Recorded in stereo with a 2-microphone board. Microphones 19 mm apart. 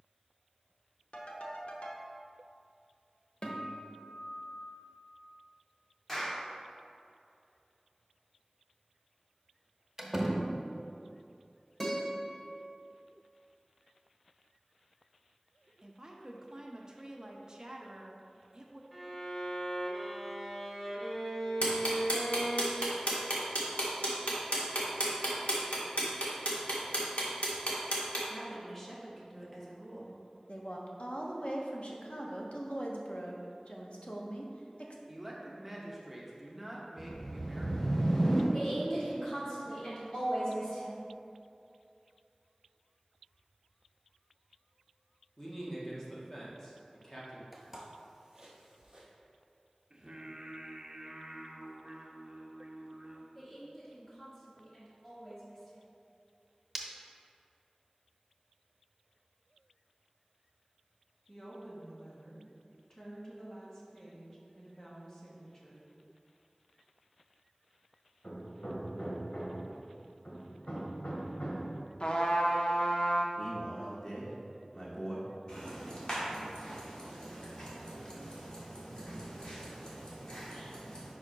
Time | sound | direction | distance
1.1 | a ringtone | 70° left (ahead or behind) | 0.8 m
3.4 | a guitar | 50° left (ahead or behind) | 0.8 m
6.1 | a clap | 20° left (ahead or behind) | 1.9 m
10.0 | a door slam | 25° right (ahead or behind) | 0.8 m
11.8 | a guitar | 15° left (ahead or behind) | 1.5 m
15.8 | a woman speaking | 30° right (ahead or behind) | 0.7 m
18.9 | a violin | 5° left (ahead or behind) | 1.2 m
21.6 | ticking | 75° left (ahead or behind) | 1.3 m
28.3 | a woman speaking | 15° left (ahead or behind) | 1.3 m
30.5 | a woman speaking | 65° left (ahead or behind) | 0.8 m
35.1 | a man speaking | 10° right (ahead or behind) | 0.8 m
37.0 | a whoosh | 30° left (ahead or behind) | 2 m
38.5 | a woman speaking | 40° left (ahead or behind) | 1.8 m
45.4 | a man speaking | 25° left (ahead or behind) | 1.5 m
47.5 | footsteps | centre (ahead or behind) | 0.9 m
49.9 | singing | 40° right (ahead or behind) | 0.7 m
53.4 | a woman speaking | 30° left (ahead or behind) | 1.7 m
56.8 | breaking glass | 10° right (ahead or behind) | 0.7 m
61.3 | a woman speaking | 30° left (ahead or behind) | 1.4 m
68.2 | hammering | 75° left (ahead or behind) | 1.5 m
72.0 | a trumpet | 50° left (ahead or behind) | 0.6 m
73.3 | a man speaking | 30° left (ahead or behind) | 1.7 m
75.5 | ticking | 40° left (ahead or behind) | 1.5 m